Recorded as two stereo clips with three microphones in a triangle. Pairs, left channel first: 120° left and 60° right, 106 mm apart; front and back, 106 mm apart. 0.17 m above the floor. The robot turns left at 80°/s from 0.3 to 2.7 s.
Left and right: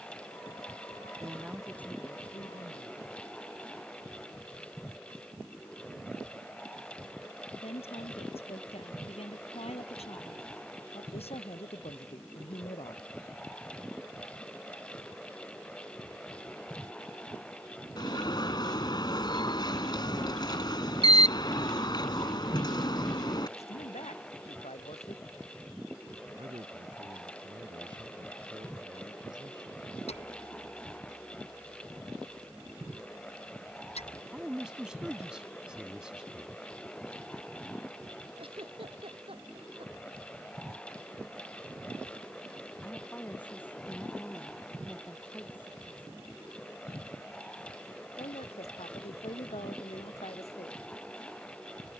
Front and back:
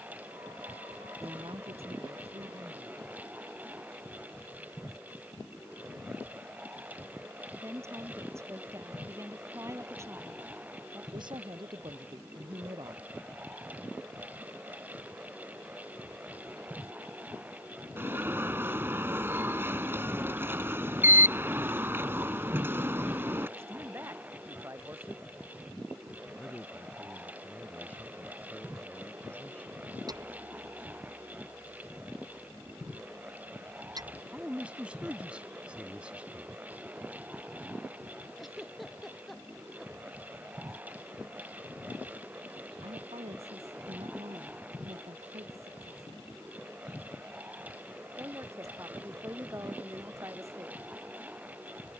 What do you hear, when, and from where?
1.2 s a woman speaking: 115° right; by 3.0 s 125° left
7.6 s a woman speaking: 120° left
11.1 s a woman speaking: 135° left
18.0 s an alarm: 125° left
23.6 s a man speaking: 115° left
26.4 s a man speaking: 70° right
30.1 s hammering: 130° left
34.3 s a man speaking: 125° right
38.4 s a giggle: 90° right
42.8 s a woman speaking: 165° right
48.2 s a woman speaking: 120° left